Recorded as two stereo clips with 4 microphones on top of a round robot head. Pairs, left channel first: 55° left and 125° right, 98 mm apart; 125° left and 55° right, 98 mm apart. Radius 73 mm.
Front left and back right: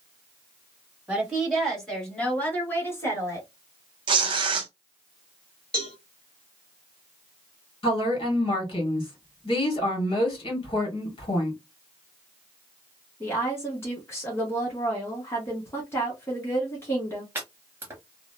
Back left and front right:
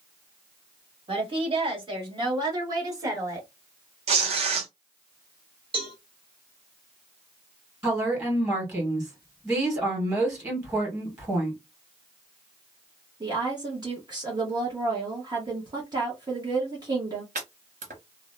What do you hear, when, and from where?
1.1 s a woman speaking: 45° right, 1.8 m; by 3.5 s 5° left, 1.7 m
4.1 s tearing paper: 85° right, 0.7 m
5.7 s a cowbell: 30° right, 1.9 m
7.8 s a woman speaking: 10° left, 1.7 m
13.2 s a woman speaking: 10° right, 1.1 m
17.4 s chopping: 60° right, 0.9 m